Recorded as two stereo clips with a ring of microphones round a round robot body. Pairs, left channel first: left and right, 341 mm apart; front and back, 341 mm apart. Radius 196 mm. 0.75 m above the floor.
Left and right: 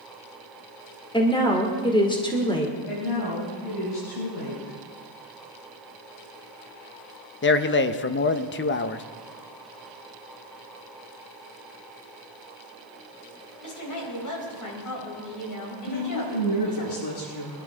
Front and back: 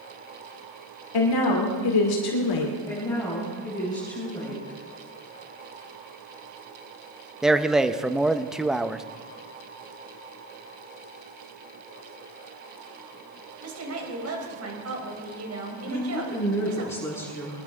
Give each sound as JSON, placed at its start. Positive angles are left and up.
{"t": 1.1, "sound": "a woman speaking", "azimuth_deg": 15, "distance_m": 2.0}
{"t": 2.9, "sound": "a woman speaking", "azimuth_deg": 80, "distance_m": 5.5}
{"t": 7.4, "sound": "a man speaking", "azimuth_deg": 95, "distance_m": 0.8}
{"t": 13.6, "sound": "a woman speaking", "azimuth_deg": 135, "distance_m": 4.5}
{"t": 15.9, "sound": "a woman speaking", "azimuth_deg": 80, "distance_m": 9.0}